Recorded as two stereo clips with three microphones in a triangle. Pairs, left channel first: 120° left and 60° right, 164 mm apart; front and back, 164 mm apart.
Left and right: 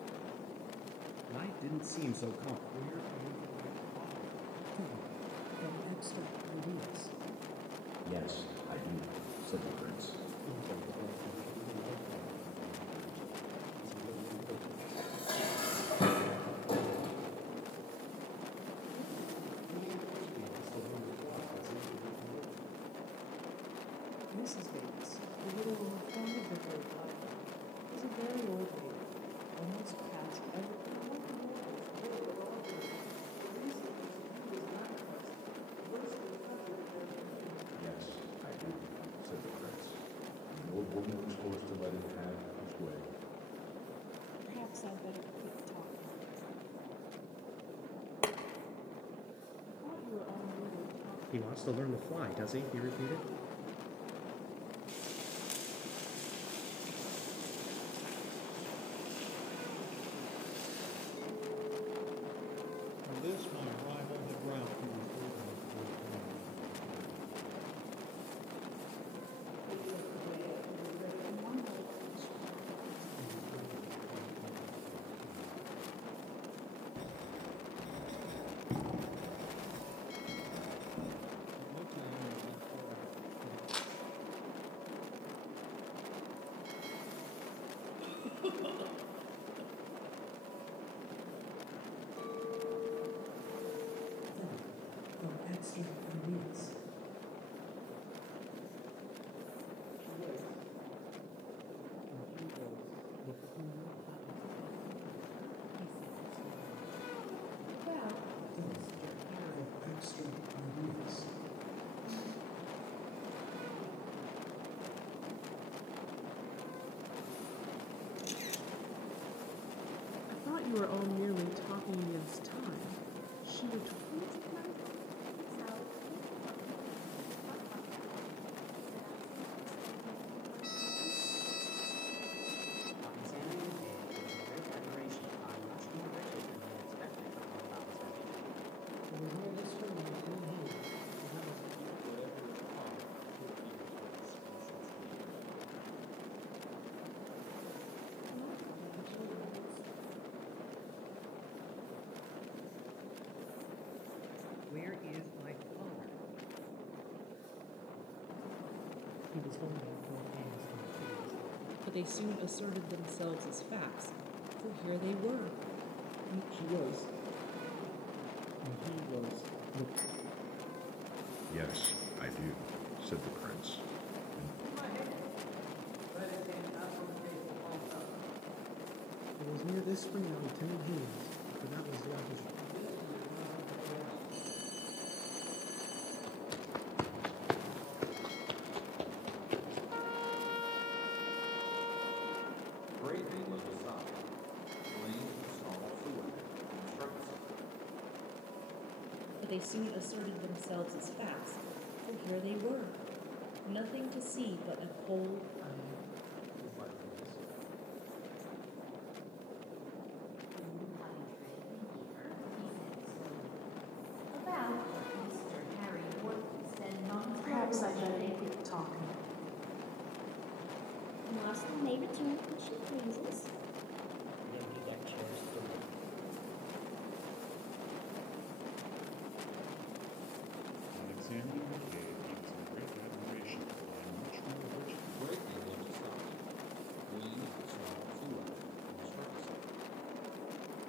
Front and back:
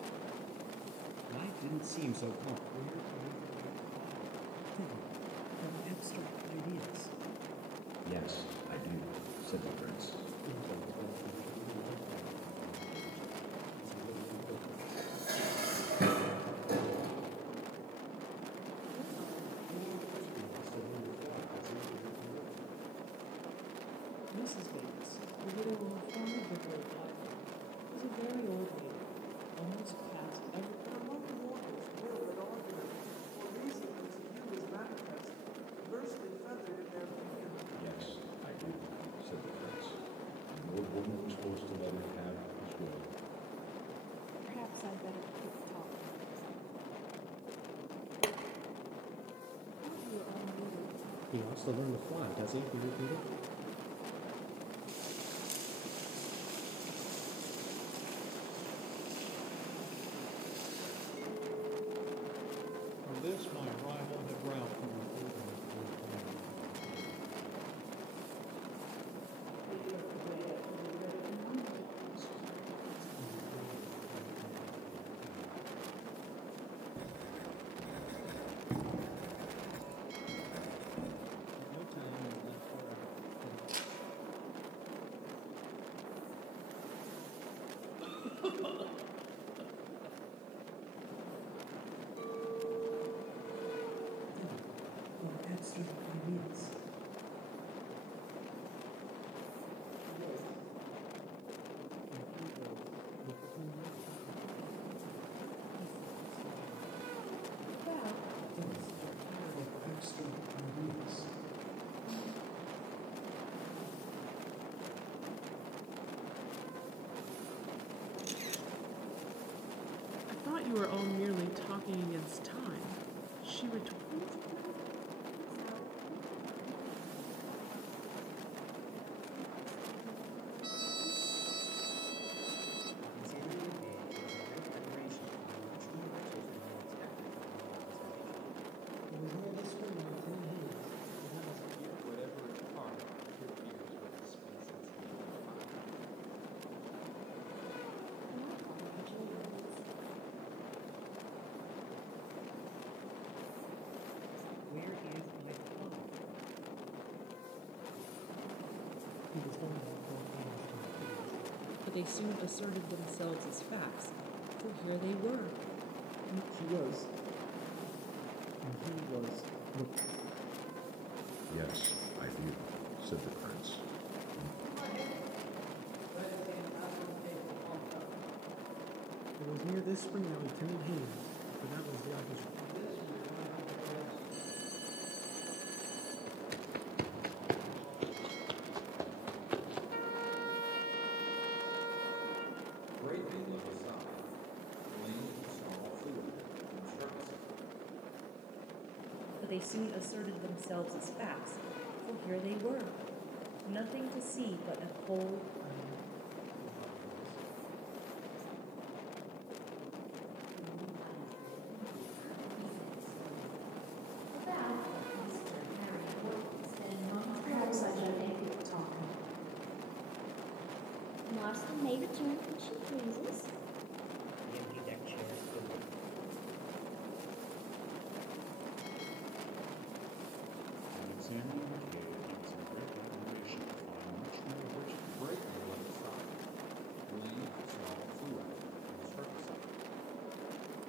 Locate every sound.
1.3 s a man speaking: 170° right, 1.5 m
2.7 s a man speaking: 160° right, 3.5 m
4.8 s a man speaking: 5° right, 1.8 m
8.1 s a man speaking: 10° left, 3 m
10.5 s a man speaking: 40° left, 4 m
14.8 s dishes clattering: 175° left, 4.5 m
18.9 s a woman speaking: 105° left, 6.5 m
20.4 s a man speaking: 160° left, 6 m
24.3 s a woman speaking: 50° left, 3 m
30.8 s a woman speaking: 90° left, 6 m
37.8 s a man speaking: 50° left, 5 m
44.5 s a woman speaking: 80° left, 2.5 m
48.2 s boiling: 45° left, 1.4 m
49.7 s a woman speaking: 35° left, 2.5 m
51.3 s a man speaking: 155° right, 1.5 m
54.9 s frying: 160° right, 9 m
61.2 s a clink: straight behind, 1.2 m
63.0 s a man speaking: 95° right, 3 m
64.8 s a man speaking: 170° right, 3.5 m
69.7 s a woman speaking: 150° left, 7 m
71.3 s a woman speaking: 5° left, 3 m
73.2 s a man speaking: 115° left, 7 m
77.0 s writing: 105° right, 9 m
81.6 s a man speaking: 35° right, 2 m
83.7 s crumpling: 155° right, 1.9 m
88.0 s a cough: 95° right, 4 m
92.2 s a clink: 55° left, 3.5 m
94.3 s a man speaking: 165° left, 6.5 m
100.0 s a man speaking: 160° right, 2.5 m
103.6 s a woman speaking: 35° right, 2.5 m
108.5 s a man speaking: 120° left, 5.5 m
112.1 s a snare drum: 55° right, 1.7 m
118.2 s a camera shutter: 150° left, 1.2 m
120.3 s a woman speaking: 95° left, 1.2 m
124.0 s a woman speaking: 50° left, 5.5 m
130.6 s a trumpet: 125° left, 0.5 m
133.0 s a man speaking: 35° left, 5.5 m
139.1 s a man speaking: 140° right, 5 m
141.8 s a man speaking: 85° left, 3.5 m
148.3 s a woman speaking: 135° left, 4.5 m
154.7 s a man speaking: 155° right, 1.7 m
159.3 s a man speaking: 40° right, 2.5 m
161.9 s a woman speaking: 35° right, 1.4 m
166.5 s a man speaking: 125° left, 1.4 m
170.0 s a bicycle bell: 40° left, 3 m
171.5 s a man speaking: 140° right, 1.6 m
174.6 s a man speaking: 140° right, 9.5 m
179.4 s a man speaking: 135° left, 1.5 m
182.6 s a man speaking: 150° left, 9.5 m
184.3 s a bell: 105° right, 8 m
186.3 s footsteps: straight behind, 2.5 m; by 189.8 s 95° right, 3 m
189.9 s a trumpet: 5° left, 1.9 m
192.9 s a man speaking: 160° right, 6.5 m
199.4 s a woman speaking: 105° right, 2.5 m
205.6 s a man speaking: 40° left, 4.5 m
210.6 s a woman speaking: 160° right, 6.5 m
217.4 s a woman speaking: 155° right, 6 m
221.3 s a woman speaking: 85° left, 3 m
224.5 s a man speaking: 10° right, 3.5 m
230.9 s a man speaking: 135° left, 2.5 m
235.1 s a man speaking: 110° right, 4 m